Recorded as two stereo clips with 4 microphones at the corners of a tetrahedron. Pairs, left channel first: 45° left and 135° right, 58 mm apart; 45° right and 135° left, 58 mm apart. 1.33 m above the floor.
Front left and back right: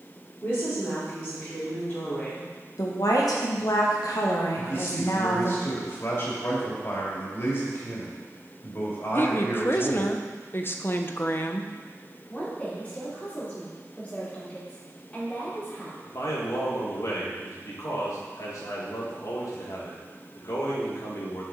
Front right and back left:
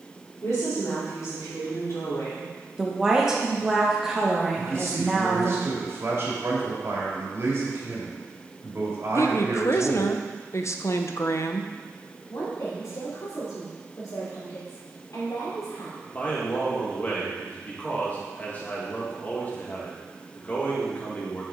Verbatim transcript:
Missus Matthews appeared in the doorway. The white and black coloring is now... The stood a flash of rifle fire and blazing cannon. Both eye and ear prisoner, exclaimed Graham. One thing still puzzles me, observed Duncan, and that is how. I am long on the way because, as I love always to have it, the going and coming were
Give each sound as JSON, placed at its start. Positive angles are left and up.
{"t": 0.4, "sound": "a woman speaking", "azimuth_deg": -15, "distance_m": 3.0}
{"t": 2.8, "sound": "a woman speaking", "azimuth_deg": 55, "distance_m": 1.5}
{"t": 4.6, "sound": "a man speaking", "azimuth_deg": 90, "distance_m": 2.5}
{"t": 9.2, "sound": "a woman speaking", "azimuth_deg": -5, "distance_m": 0.6}
{"t": 12.3, "sound": "a woman speaking", "azimuth_deg": -20, "distance_m": 3.0}
{"t": 16.1, "sound": "a man speaking", "azimuth_deg": 20, "distance_m": 2.0}